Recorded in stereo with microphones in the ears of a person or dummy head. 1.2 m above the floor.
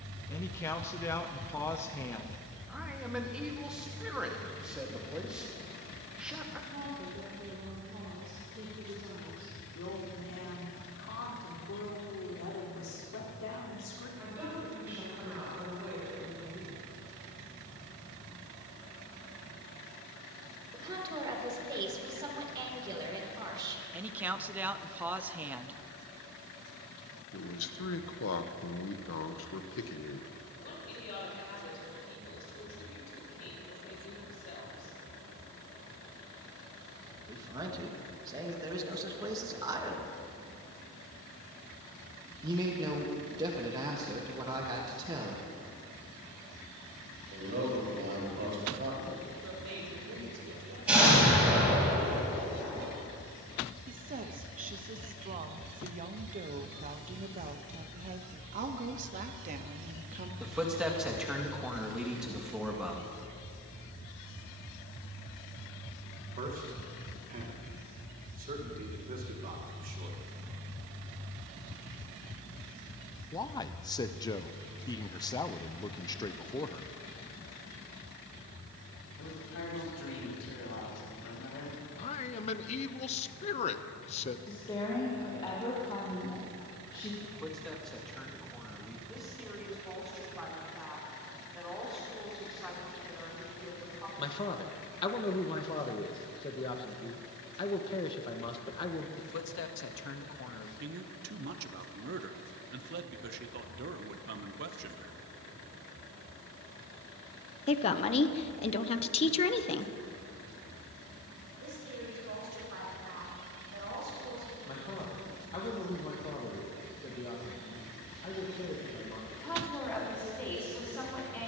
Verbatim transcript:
Then he counts it out in Pa's hand. "I am an evil spirit," said the voice. "Shut up." Paul directly among hands, into his eyes. The old man coughed and whirled out and was swept down and screamed, "I know that you shall come out right away from me." The contour of his face was somewhat angular and harsh. And he counts it out in Pa's hand. It was three o'clock when we dogs were picking you. What idiotic habit of the people's to attribute to the king as they do themselves. We find you saying that there is no such place as Ireland. He made no definite answer to what I had to tell. So you know that we're going across the continent. But they agreed to it. He says she's as strong as a young doe bounding about like a husband. I'll go slap down and come. The footsteps had turned the corner leading to the floor above. First, panic. Certainty that this could not come short. "Why?" said Jo, eating her salad and looking straight before her. It was the Cardinal's dream materializing, wasn't it? "I am an evil spirit," said. Despairing of ever pardoning, she. Footsteps had turned the corner. This theory is bolstered by the fact that all schools of psychotherapy give the public. "My father. I will know who my father is," said the obstinate youth. "I will perish if I must, but I will." The footsteps had turned the corner. He knew too much about the murder and fled because she thought Durham would come and question her. They've got money and don't have to teach her anything. This theory is bolstered by the fact that all schools. "My father. I will know who my father is," said the obstinate youth. "I will perish if I must." The contour of his face was somewhat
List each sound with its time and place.
0.3 s a man speaking: 10° left (ahead or behind), 0.7 m
2.7 s a man speaking: 5° right (ahead or behind), 1.9 m
6.7 s a woman speaking: 45° right (ahead or behind), 3 m
9.8 s a woman speaking: 75° left (ahead or behind), 4.5 m
14.2 s a woman speaking: 15° right (ahead or behind), 6 m
20.7 s a woman speaking: 25° right (ahead or behind), 3 m
23.9 s a man speaking: 10° right (ahead or behind), 0.6 m
27.3 s a man speaking: 60° left (ahead or behind), 1.2 m
30.6 s a woman speaking: 50° left (ahead or behind), 5 m
37.3 s a man speaking: 25° right (ahead or behind), 1.7 m
42.4 s a man speaking: 25° right (ahead or behind), 1.6 m
47.3 s a man speaking: 60° right (ahead or behind), 5.5 m
49.4 s a woman speaking: 85° right, 5.5 m
50.9 s an explosion: 10° right (ahead or behind), 6.5 m
53.9 s a woman speaking: 40° right (ahead or behind), 1.1 m
58.5 s a woman speaking: 45° right (ahead or behind), 1.3 m
60.4 s a man speaking: 5° right (ahead or behind), 2 m
66.4 s a man speaking: 40° right (ahead or behind), 2.5 m
73.3 s a man speaking: 20° left (ahead or behind), 0.6 m
79.2 s a man speaking: 75° left (ahead or behind), 6.5 m
82.0 s a man speaking: 35° left (ahead or behind), 0.8 m
84.5 s a woman speaking: 25° left (ahead or behind), 3.5 m
87.2 s a man speaking: 5° left (ahead or behind), 2.5 m
89.1 s a woman speaking: centre (ahead or behind), 5.5 m
94.2 s a man speaking: 25° left (ahead or behind), 1.4 m
99.2 s a man speaking: 70° left (ahead or behind), 1.2 m
100.8 s a man speaking: 55° right (ahead or behind), 0.8 m
107.7 s a woman speaking: 30° left (ahead or behind), 0.9 m
111.6 s a woman speaking: 65° right (ahead or behind), 5 m
114.7 s a man speaking: 35° left (ahead or behind), 2.5 m
119.3 s a woman speaking: 15° left (ahead or behind), 4.5 m